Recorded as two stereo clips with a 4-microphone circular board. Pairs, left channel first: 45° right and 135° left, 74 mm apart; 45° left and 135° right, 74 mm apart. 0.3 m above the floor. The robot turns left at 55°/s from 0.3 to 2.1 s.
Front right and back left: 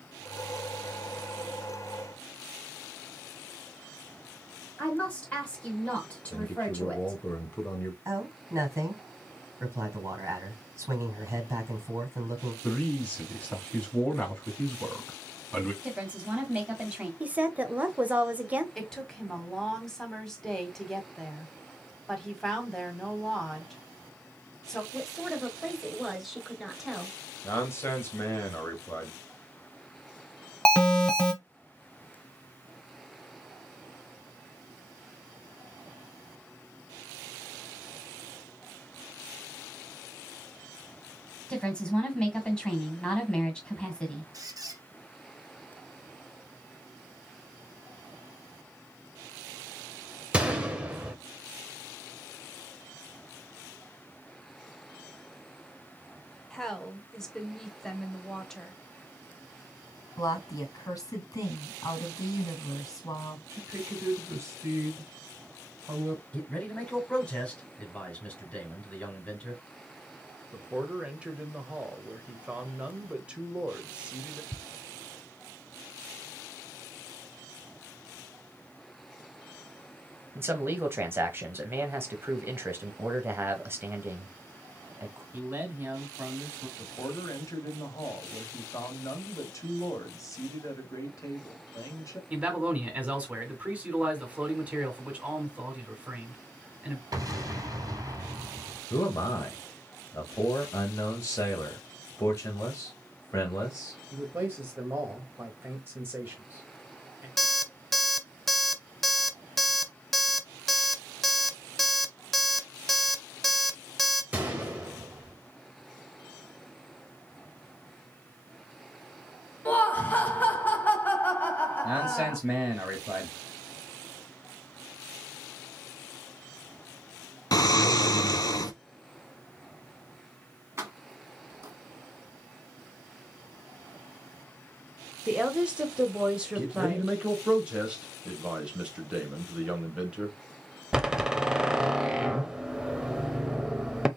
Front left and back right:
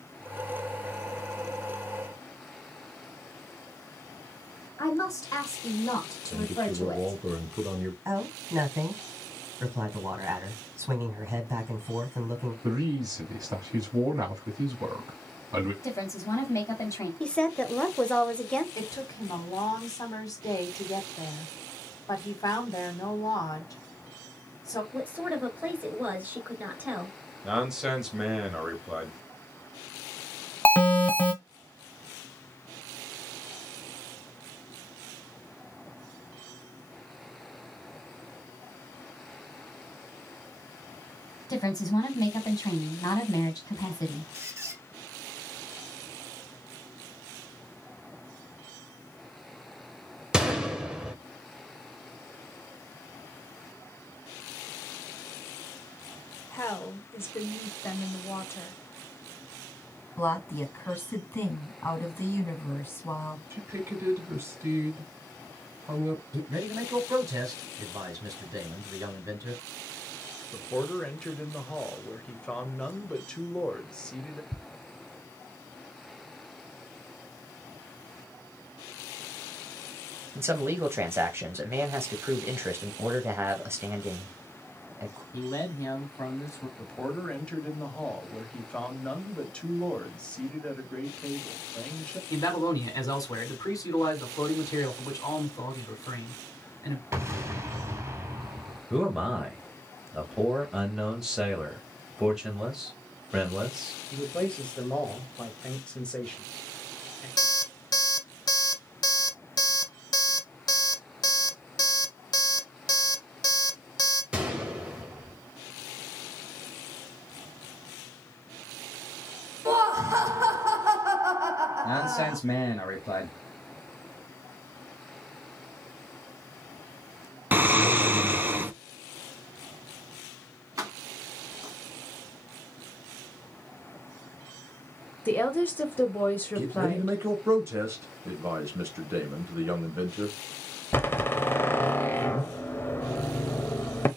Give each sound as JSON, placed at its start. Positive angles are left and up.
{"t": 4.8, "sound": "a woman speaking", "azimuth_deg": 20, "distance_m": 1.8}
{"t": 6.3, "sound": "a man speaking", "azimuth_deg": -75, "distance_m": 1.0}
{"t": 8.1, "sound": "a man speaking", "azimuth_deg": 175, "distance_m": 3.0}
{"t": 12.6, "sound": "a man speaking", "azimuth_deg": -110, "distance_m": 2.5}
{"t": 15.8, "sound": "a woman speaking", "azimuth_deg": 65, "distance_m": 1.9}
{"t": 17.2, "sound": "a woman speaking", "azimuth_deg": 100, "distance_m": 0.9}
{"t": 18.8, "sound": "a woman speaking", "azimuth_deg": 40, "distance_m": 1.7}
{"t": 24.9, "sound": "a woman speaking", "azimuth_deg": -140, "distance_m": 1.6}
{"t": 27.4, "sound": "a man speaking", "azimuth_deg": -60, "distance_m": 1.3}
{"t": 30.6, "sound": "an alarm", "azimuth_deg": 20, "distance_m": 1.2}
{"t": 41.5, "sound": "a woman speaking", "azimuth_deg": 30, "distance_m": 1.9}
{"t": 44.3, "sound": "a squeak", "azimuth_deg": 170, "distance_m": 2.0}
{"t": 50.3, "sound": "a gunshot", "azimuth_deg": 165, "distance_m": 1.1}
{"t": 56.5, "sound": "a woman speaking", "azimuth_deg": 35, "distance_m": 1.1}
{"t": 60.2, "sound": "a woman speaking", "azimuth_deg": -15, "distance_m": 2.5}
{"t": 63.5, "sound": "a woman speaking", "azimuth_deg": 180, "distance_m": 2.5}
{"t": 66.3, "sound": "a man speaking", "azimuth_deg": -115, "distance_m": 2.5}
{"t": 70.5, "sound": "a man speaking", "azimuth_deg": 100, "distance_m": 1.2}
{"t": 74.5, "sound": "ticking", "azimuth_deg": 170, "distance_m": 2.0}
{"t": 80.3, "sound": "a man speaking", "azimuth_deg": 180, "distance_m": 1.3}
{"t": 85.3, "sound": "a man speaking", "azimuth_deg": 85, "distance_m": 2.0}
{"t": 86.8, "sound": "a man speaking", "azimuth_deg": -30, "distance_m": 1.7}
{"t": 92.3, "sound": "a man speaking", "azimuth_deg": 65, "distance_m": 2.0}
{"t": 97.1, "sound": "an explosion", "azimuth_deg": 170, "distance_m": 2.0}
{"t": 98.9, "sound": "a man speaking", "azimuth_deg": -55, "distance_m": 1.2}
{"t": 104.1, "sound": "a man speaking", "azimuth_deg": 110, "distance_m": 1.3}
{"t": 107.4, "sound": "an alarm clock", "azimuth_deg": 45, "distance_m": 0.8}
{"t": 114.3, "sound": "a gunshot", "azimuth_deg": 170, "distance_m": 1.6}
{"t": 119.7, "sound": "laughter", "azimuth_deg": -105, "distance_m": 1.3}
{"t": 121.8, "sound": "a man speaking", "azimuth_deg": 55, "distance_m": 2.0}
{"t": 127.5, "sound": "snoring", "azimuth_deg": -75, "distance_m": 0.6}
{"t": 130.8, "sound": "keys jangling", "azimuth_deg": -175, "distance_m": 1.5}
{"t": 135.2, "sound": "a woman speaking", "azimuth_deg": 75, "distance_m": 1.0}
{"t": 136.6, "sound": "a man speaking", "azimuth_deg": -155, "distance_m": 1.7}
{"t": 140.9, "sound": "a door slam", "azimuth_deg": 65, "distance_m": 0.6}